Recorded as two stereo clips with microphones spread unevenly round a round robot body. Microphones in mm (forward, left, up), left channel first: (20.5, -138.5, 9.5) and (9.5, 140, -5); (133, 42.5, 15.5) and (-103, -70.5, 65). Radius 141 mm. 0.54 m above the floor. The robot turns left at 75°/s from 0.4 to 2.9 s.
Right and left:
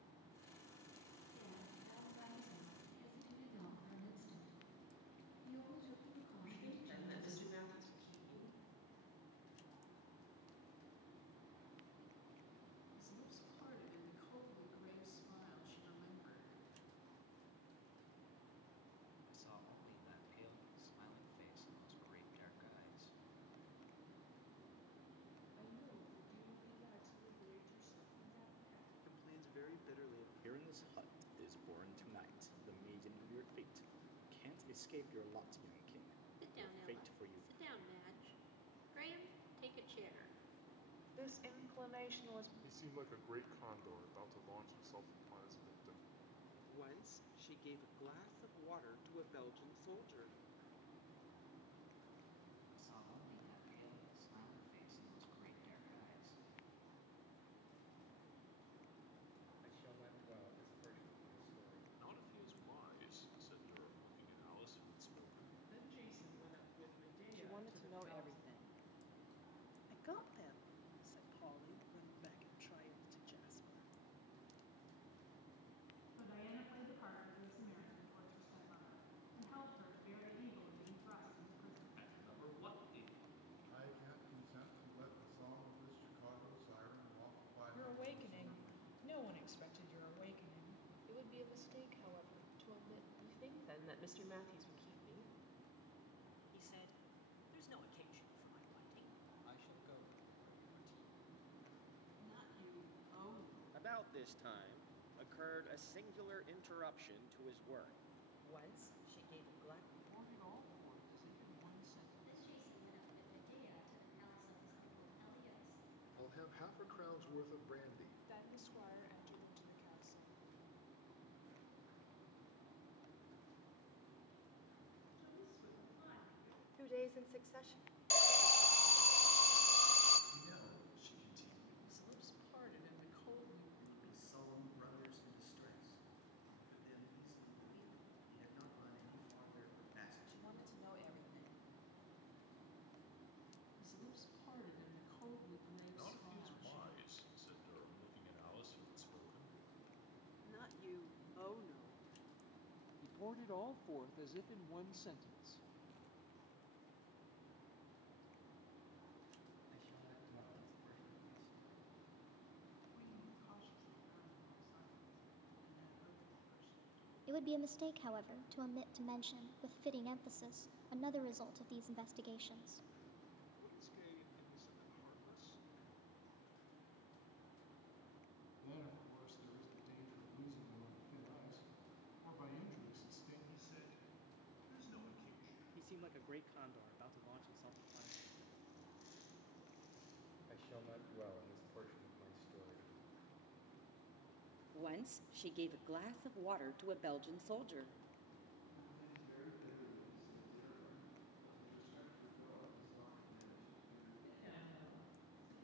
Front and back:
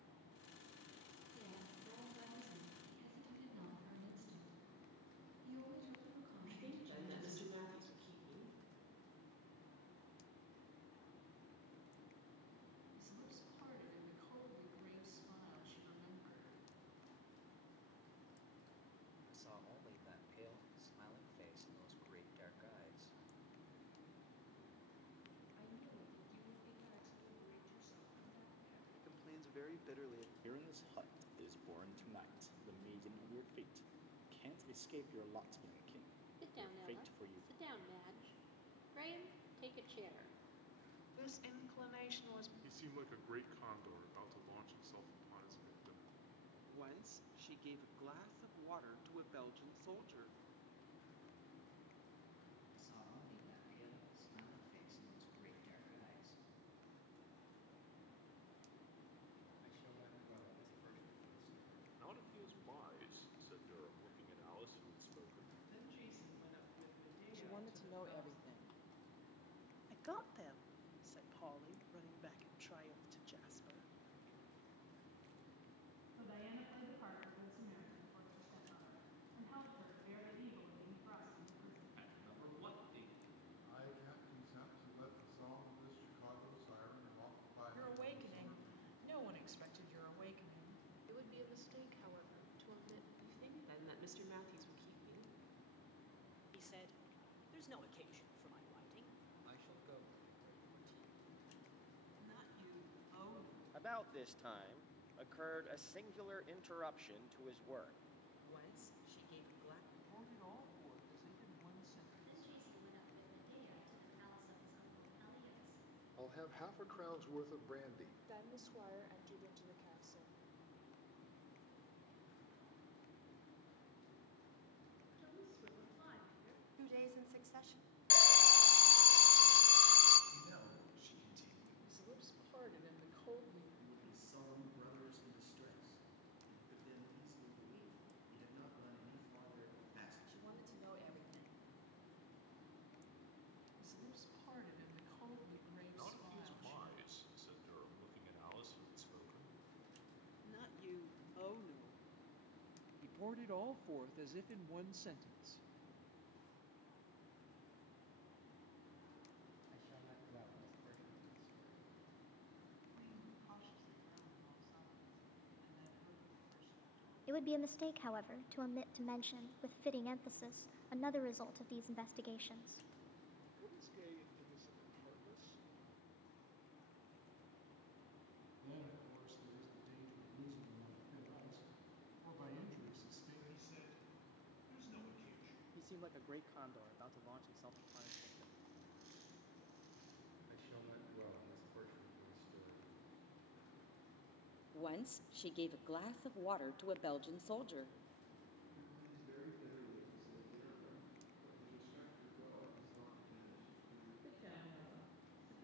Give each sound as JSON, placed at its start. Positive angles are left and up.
{"t": 1.4, "sound": "a woman speaking", "azimuth_deg": -30, "distance_m": 9.5}
{"t": 6.4, "sound": "a woman speaking", "azimuth_deg": -85, "distance_m": 9.0}
{"t": 13.0, "sound": "a woman speaking", "azimuth_deg": -130, "distance_m": 5.5}
{"t": 19.3, "sound": "a man speaking", "azimuth_deg": -75, "distance_m": 2.0}
{"t": 25.6, "sound": "a woman speaking", "azimuth_deg": -10, "distance_m": 8.5}
{"t": 28.9, "sound": "a man speaking", "azimuth_deg": -55, "distance_m": 1.5}
{"t": 30.4, "sound": "a man speaking", "azimuth_deg": 135, "distance_m": 1.3}
{"t": 36.4, "sound": "a woman speaking", "azimuth_deg": 130, "distance_m": 1.7}
{"t": 41.2, "sound": "a woman speaking", "azimuth_deg": 10, "distance_m": 2.0}
{"t": 42.6, "sound": "a man speaking", "azimuth_deg": 165, "distance_m": 1.6}
{"t": 46.7, "sound": "a woman speaking", "azimuth_deg": -135, "distance_m": 1.0}
{"t": 52.7, "sound": "a man speaking", "azimuth_deg": 85, "distance_m": 4.0}
{"t": 59.6, "sound": "a man speaking", "azimuth_deg": 5, "distance_m": 9.5}
{"t": 62.0, "sound": "a man speaking", "azimuth_deg": -65, "distance_m": 2.0}
{"t": 65.7, "sound": "a woman speaking", "azimuth_deg": 0, "distance_m": 9.0}
{"t": 67.3, "sound": "a woman speaking", "azimuth_deg": 20, "distance_m": 0.9}
{"t": 69.9, "sound": "a woman speaking", "azimuth_deg": -50, "distance_m": 1.0}
{"t": 76.2, "sound": "a woman speaking", "azimuth_deg": -125, "distance_m": 4.0}
{"t": 82.0, "sound": "a man speaking", "azimuth_deg": -120, "distance_m": 7.0}
{"t": 83.6, "sound": "a man speaking", "azimuth_deg": 50, "distance_m": 3.5}
{"t": 87.7, "sound": "a woman speaking", "azimuth_deg": -155, "distance_m": 2.5}
{"t": 91.1, "sound": "a woman speaking", "azimuth_deg": 155, "distance_m": 2.5}
{"t": 93.2, "sound": "a woman speaking", "azimuth_deg": 180, "distance_m": 2.5}
{"t": 96.5, "sound": "a man speaking", "azimuth_deg": -55, "distance_m": 2.0}
{"t": 99.5, "sound": "a man speaking", "azimuth_deg": -110, "distance_m": 2.5}
{"t": 102.2, "sound": "a woman speaking", "azimuth_deg": 165, "distance_m": 4.0}
{"t": 103.7, "sound": "a man speaking", "azimuth_deg": 105, "distance_m": 0.7}
{"t": 108.4, "sound": "a woman speaking", "azimuth_deg": -5, "distance_m": 2.5}
{"t": 109.9, "sound": "a woman speaking", "azimuth_deg": 115, "distance_m": 3.5}
{"t": 112.3, "sound": "a woman speaking", "azimuth_deg": -115, "distance_m": 7.5}
{"t": 116.2, "sound": "a man speaking", "azimuth_deg": -55, "distance_m": 2.0}
{"t": 118.3, "sound": "a woman speaking", "azimuth_deg": -75, "distance_m": 1.7}
{"t": 125.2, "sound": "a woman speaking", "azimuth_deg": -60, "distance_m": 9.5}
{"t": 126.8, "sound": "a woman speaking", "azimuth_deg": -175, "distance_m": 1.4}
{"t": 128.1, "sound": "an alarm", "azimuth_deg": -20, "distance_m": 1.5}
{"t": 130.3, "sound": "a man speaking", "azimuth_deg": -135, "distance_m": 4.5}
{"t": 131.8, "sound": "a woman speaking", "azimuth_deg": -75, "distance_m": 3.0}
{"t": 133.8, "sound": "a man speaking", "azimuth_deg": -95, "distance_m": 6.0}
{"t": 140.3, "sound": "a woman speaking", "azimuth_deg": -115, "distance_m": 3.5}
{"t": 143.8, "sound": "a woman speaking", "azimuth_deg": -165, "distance_m": 4.0}
{"t": 145.9, "sound": "a man speaking", "azimuth_deg": -140, "distance_m": 2.0}
{"t": 150.4, "sound": "a woman speaking", "azimuth_deg": -5, "distance_m": 0.8}
{"t": 153.0, "sound": "a woman speaking", "azimuth_deg": -140, "distance_m": 0.6}
{"t": 159.7, "sound": "a man speaking", "azimuth_deg": 125, "distance_m": 3.0}
{"t": 162.8, "sound": "a woman speaking", "azimuth_deg": -130, "distance_m": 6.0}
{"t": 167.3, "sound": "a woman speaking", "azimuth_deg": 65, "distance_m": 0.6}
{"t": 173.6, "sound": "a man speaking", "azimuth_deg": -90, "distance_m": 1.6}
{"t": 178.6, "sound": "a man speaking", "azimuth_deg": -120, "distance_m": 4.5}
{"t": 183.5, "sound": "a man speaking", "azimuth_deg": -40, "distance_m": 6.5}
{"t": 185.8, "sound": "a man speaking", "azimuth_deg": 125, "distance_m": 0.7}
{"t": 187.7, "sound": "chewing", "azimuth_deg": -115, "distance_m": 5.5}
{"t": 190.5, "sound": "a man speaking", "azimuth_deg": -175, "distance_m": 2.5}
{"t": 194.7, "sound": "a woman speaking", "azimuth_deg": 55, "distance_m": 0.9}
{"t": 198.6, "sound": "a man speaking", "azimuth_deg": -100, "distance_m": 9.5}
{"t": 204.2, "sound": "a woman speaking", "azimuth_deg": -75, "distance_m": 7.5}